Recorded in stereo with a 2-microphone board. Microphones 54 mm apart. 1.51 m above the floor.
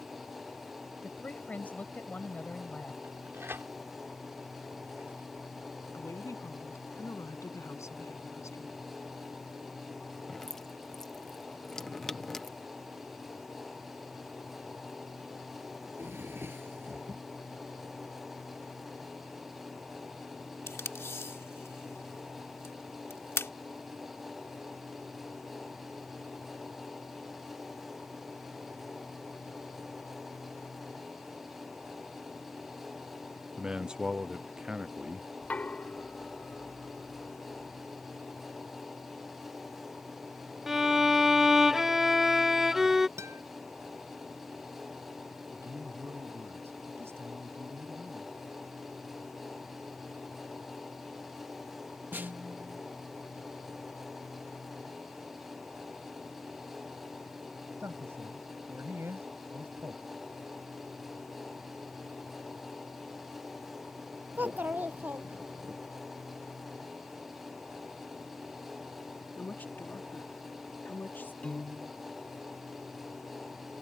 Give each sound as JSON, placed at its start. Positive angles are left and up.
{"t": 1.0, "sound": "a woman speaking", "side_deg": 30}
{"t": 3.0, "sound": "tearing paper", "side_deg": -50}
{"t": 5.9, "sound": "a woman speaking", "side_deg": 65}
{"t": 10.3, "sound": "dripping", "side_deg": 10}
{"t": 15.8, "sound": "a drawer", "side_deg": -45}
{"t": 20.7, "sound": "tape being pulled", "side_deg": 55}
{"t": 33.6, "sound": "a man speaking", "side_deg": -15}
{"t": 35.4, "sound": "knocking", "side_deg": 30}
{"t": 40.7, "sound": "a violin", "side_deg": -5}
{"t": 43.2, "sound": "a guitar", "side_deg": -75}
{"t": 45.5, "sound": "a man speaking", "side_deg": -55}
{"t": 52.1, "sound": "a snare drum", "side_deg": -40}
{"t": 57.8, "sound": "a man speaking", "side_deg": -50}
{"t": 64.3, "sound": "a child speaking", "side_deg": -35}
{"t": 69.4, "sound": "a woman speaking", "side_deg": 40}
{"t": 71.4, "sound": "a piano", "side_deg": 25}